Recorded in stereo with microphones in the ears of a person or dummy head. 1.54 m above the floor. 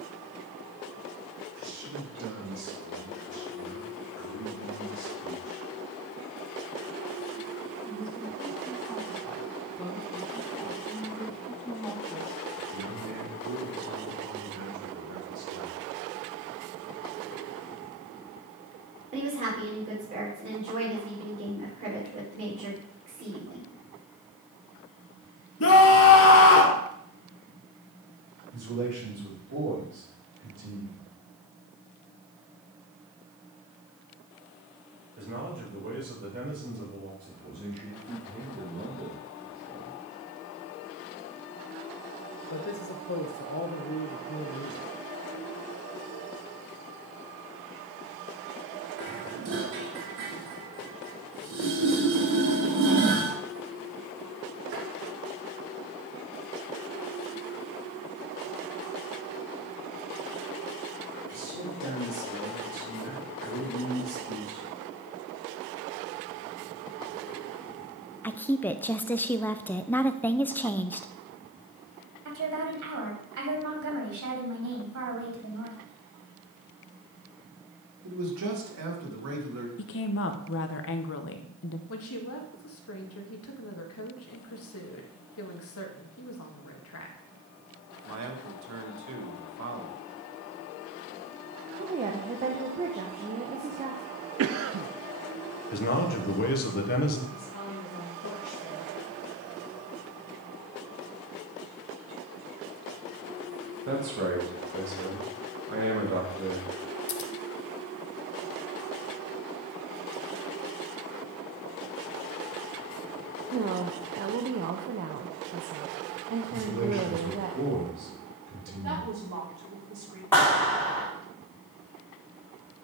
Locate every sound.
1.6 s a man speaking: 60° right (ahead or behind), 2 m; by 5.7 s 70° right (ahead or behind), 5.5 m
7.9 s a woman speaking: 10° left (ahead or behind), 3 m
12.7 s a man speaking: 75° right (ahead or behind), 3.5 m
19.1 s a woman speaking: 35° right (ahead or behind), 4 m
25.6 s a scream: 65° left (ahead or behind), 1.5 m
28.5 s a man speaking: 60° right (ahead or behind), 4.5 m
35.2 s a man speaking: 40° right (ahead or behind), 5 m
37.2 s a man speaking: 35° right (ahead or behind), 4 m
42.5 s a man speaking: 50° left (ahead or behind), 0.8 m
49.0 s dishes clattering: 75° right (ahead or behind), 2.5 m
54.7 s tapping: 60° right (ahead or behind), 4.5 m
61.3 s a man speaking: 50° right (ahead or behind), 5.5 m
68.2 s a woman speaking: 10° left (ahead or behind), 0.5 m
72.2 s a woman speaking: 85° right, 3.5 m
78.0 s a man speaking: 70° right (ahead or behind), 2.5 m
79.8 s a woman speaking: 65° left (ahead or behind), 0.9 m
81.9 s a woman speaking: 75° left (ahead or behind), 1.7 m
88.0 s a man speaking: 80° right, 1.7 m
91.8 s a woman speaking: 30° right (ahead or behind), 1.1 m
94.4 s a cough: 70° right (ahead or behind), 0.7 m
95.7 s a man speaking: 45° left (ahead or behind), 1.4 m
97.3 s a woman speaking: 70° left (ahead or behind), 1.9 m
103.9 s a man speaking: 50° right (ahead or behind), 2 m
107.1 s scissors: 60° left (ahead or behind), 0.8 m
113.5 s a woman speaking: 50° right (ahead or behind), 0.7 m
116.5 s a man speaking: 75° right (ahead or behind), 4.5 m
118.8 s a woman speaking: 55° right (ahead or behind), 5 m
120.3 s a clap: 10° left (ahead or behind), 3 m